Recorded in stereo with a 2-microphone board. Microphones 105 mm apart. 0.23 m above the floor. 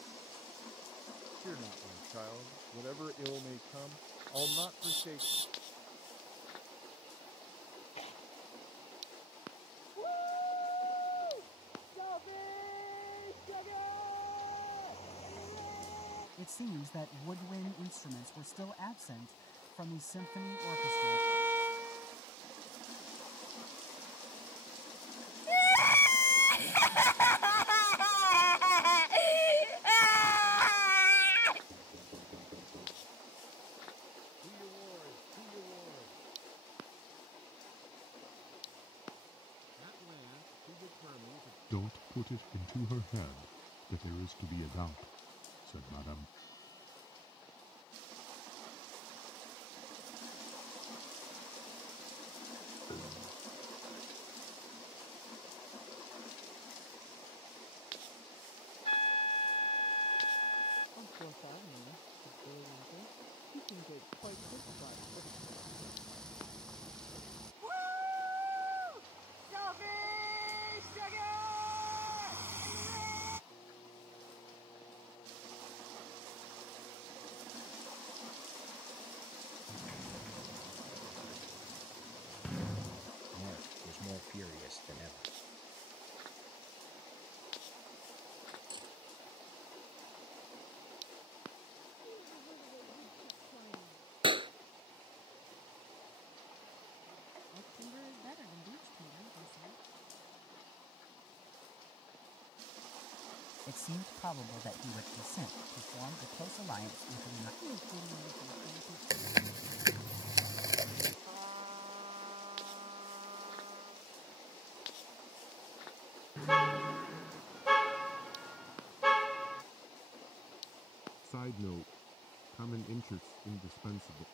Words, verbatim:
Fear not, my child, whatever ill may come, I'll not forsake you. It seems that woodwind instruments were still absent from the symphony orchestra. Don't put it into her head that there is to be a doubt, said Madame. On Fourth Avenue, said Billy Winter, you can get quite good about it. Woo! Selfie! Sugar! More furious than ever. Oak timber is better than beech timber, they said. It seemed probable that he would consent to form a close alliance with the United Side note, common interests indispensable.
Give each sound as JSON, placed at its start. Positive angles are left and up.
{"t": 1.4, "sound": "a man speaking", "side_deg": -15}
{"t": 4.3, "sound": "a drill", "side_deg": -70}
{"t": 8.0, "sound": "tearing paper", "side_deg": 85}
{"t": 10.0, "sound": "a shout", "side_deg": 85}
{"t": 16.4, "sound": "a man speaking", "side_deg": 35}
{"t": 20.2, "sound": "a violin", "side_deg": -20}
{"t": 25.5, "sound": "crying", "side_deg": 25}
{"t": 31.7, "sound": "knocking", "side_deg": -80}
{"t": 34.4, "sound": "a man speaking", "side_deg": 0}
{"t": 39.8, "sound": "a man speaking", "side_deg": -50}
{"t": 41.7, "sound": "a man speaking", "side_deg": 45}
{"t": 46.4, "sound": "a bell", "side_deg": 35}
{"t": 52.9, "sound": "a piano", "side_deg": 55}
{"t": 58.9, "sound": "a trumpet", "side_deg": 80}
{"t": 61.0, "sound": "a woman speaking", "side_deg": 80}
{"t": 64.2, "sound": "frying", "side_deg": 5}
{"t": 67.6, "sound": "a shout", "side_deg": -20}
{"t": 73.5, "sound": "singing", "side_deg": 75}
{"t": 79.7, "sound": "a sliding door", "side_deg": 5}
{"t": 83.3, "sound": "a man speaking", "side_deg": -5}
{"t": 88.5, "sound": "cutlery clinking", "side_deg": -45}
{"t": 92.0, "sound": "a woman speaking", "side_deg": 60}
{"t": 94.2, "sound": "a clap", "side_deg": -55}
{"t": 97.5, "sound": "a woman speaking", "side_deg": -25}
{"t": 103.7, "sound": "a man speaking", "side_deg": 25}
{"t": 107.6, "sound": "a woman speaking", "side_deg": 10}
{"t": 109.1, "sound": "chewing", "side_deg": -35}
{"t": 111.2, "sound": "a trumpet", "side_deg": -70}
{"t": 116.4, "sound": "a car horn", "side_deg": 0}
{"t": 121.2, "sound": "a man speaking", "side_deg": 30}